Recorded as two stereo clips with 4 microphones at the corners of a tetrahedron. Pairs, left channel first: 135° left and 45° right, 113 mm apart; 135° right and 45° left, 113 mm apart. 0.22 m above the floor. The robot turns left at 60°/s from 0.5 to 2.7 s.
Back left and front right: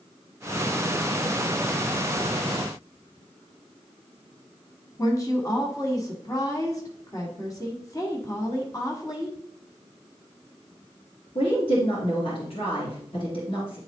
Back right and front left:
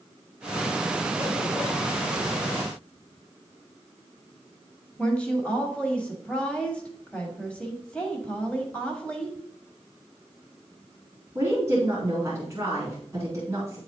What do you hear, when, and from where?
5.0 s a woman speaking: 155° left, 1.3 m
11.3 s a woman speaking: 110° left, 2.5 m